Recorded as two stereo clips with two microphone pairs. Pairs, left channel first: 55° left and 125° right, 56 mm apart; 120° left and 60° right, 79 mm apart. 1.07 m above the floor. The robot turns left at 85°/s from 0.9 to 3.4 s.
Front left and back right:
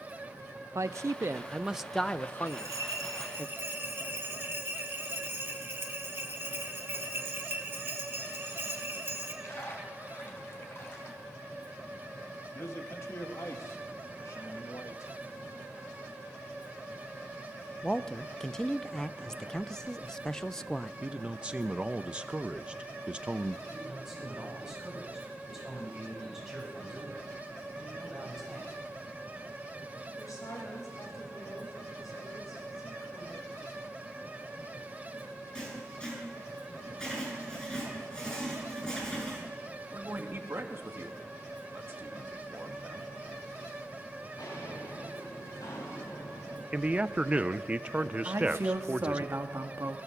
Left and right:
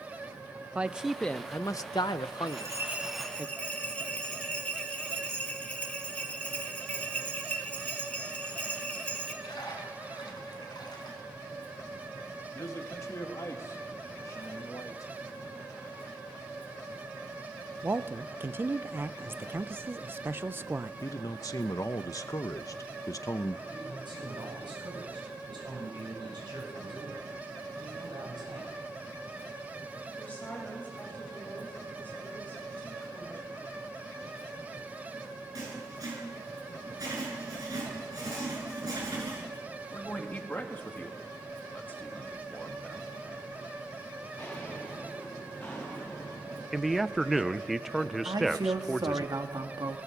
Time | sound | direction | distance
0.8 | a man speaking | 135° right | 0.5 m
2.5 | a bell | 90° right | 1.7 m
9.4 | a splash | 95° left | 5 m
12.6 | a man speaking | 75° left | 2.0 m
17.8 | a man speaking | 20° right | 0.5 m
21.0 | a man speaking | 165° left | 0.6 m
23.7 | a man speaking | 45° right | 8 m
30.2 | a woman speaking | 50° left | 6.5 m
35.5 | writing | 20° right | 8 m
39.9 | a man speaking | 170° right | 2.0 m
44.4 | footsteps | 55° left | 6 m
46.7 | a man speaking | 145° right | 0.5 m
48.2 | a man speaking | 90° right | 2 m